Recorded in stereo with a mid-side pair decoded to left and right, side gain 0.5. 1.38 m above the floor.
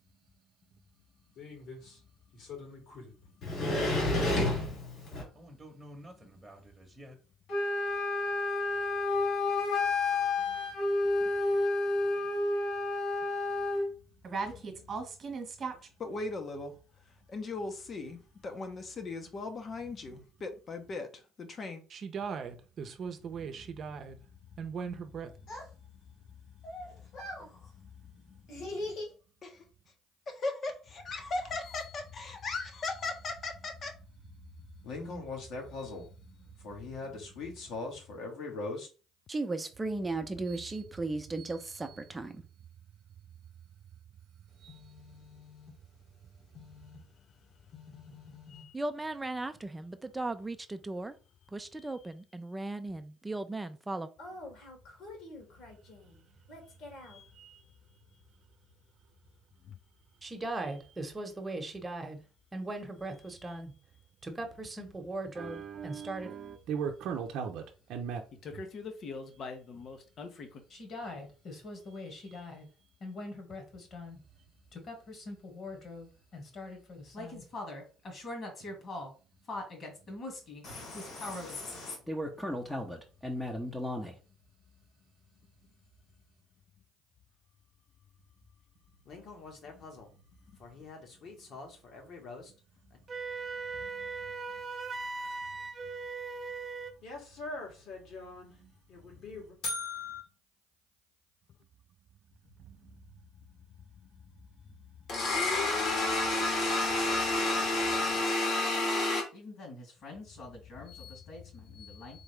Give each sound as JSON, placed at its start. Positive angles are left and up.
{"t": 1.4, "sound": "a man speaking", "azimuth_deg": 70, "distance_m": 2.5}
{"t": 3.4, "sound": "a sliding door", "azimuth_deg": 60, "distance_m": 3.0}
{"t": 5.3, "sound": "a man speaking", "azimuth_deg": -5, "distance_m": 1.2}
{"t": 7.5, "sound": "a flute", "azimuth_deg": 60, "distance_m": 2.5}
{"t": 14.2, "sound": "a woman speaking", "azimuth_deg": -35, "distance_m": 1.4}
{"t": 16.0, "sound": "a woman speaking", "azimuth_deg": 45, "distance_m": 1.0}
{"t": 21.9, "sound": "a woman speaking", "azimuth_deg": -50, "distance_m": 0.8}
{"t": 25.5, "sound": "a child speaking", "azimuth_deg": 60, "distance_m": 2.0}
{"t": 29.4, "sound": "laughter", "azimuth_deg": 45, "distance_m": 1.1}
{"t": 34.8, "sound": "a man speaking", "azimuth_deg": 70, "distance_m": 1.8}
{"t": 39.3, "sound": "a woman speaking", "azimuth_deg": -15, "distance_m": 0.8}
{"t": 44.5, "sound": "a phone buzzing", "azimuth_deg": 60, "distance_m": 1.9}
{"t": 48.7, "sound": "a woman speaking", "azimuth_deg": -10, "distance_m": 0.5}
{"t": 54.2, "sound": "a woman speaking", "azimuth_deg": 65, "distance_m": 2.5}
{"t": 60.2, "sound": "a woman speaking", "azimuth_deg": -20, "distance_m": 1.2}
{"t": 65.3, "sound": "a piano", "azimuth_deg": -45, "distance_m": 0.6}
{"t": 66.7, "sound": "a man speaking", "azimuth_deg": -65, "distance_m": 0.6}
{"t": 68.3, "sound": "a man speaking", "azimuth_deg": 50, "distance_m": 1.0}
{"t": 70.7, "sound": "a woman speaking", "azimuth_deg": 50, "distance_m": 2.0}
{"t": 77.1, "sound": "a woman speaking", "azimuth_deg": 50, "distance_m": 2.0}
{"t": 80.6, "sound": "a bird", "azimuth_deg": 65, "distance_m": 3.0}
{"t": 82.1, "sound": "a man speaking", "azimuth_deg": 10, "distance_m": 0.9}
{"t": 89.0, "sound": "a man speaking", "azimuth_deg": 55, "distance_m": 1.6}
{"t": 93.1, "sound": "a flute", "azimuth_deg": -30, "distance_m": 0.6}
{"t": 97.0, "sound": "a woman speaking", "azimuth_deg": 70, "distance_m": 2.5}
{"t": 99.6, "sound": "a buzzer", "azimuth_deg": 65, "distance_m": 2.0}
{"t": 105.1, "sound": "a blender", "azimuth_deg": 60, "distance_m": 1.9}
{"t": 109.3, "sound": "a man speaking", "azimuth_deg": 65, "distance_m": 3.0}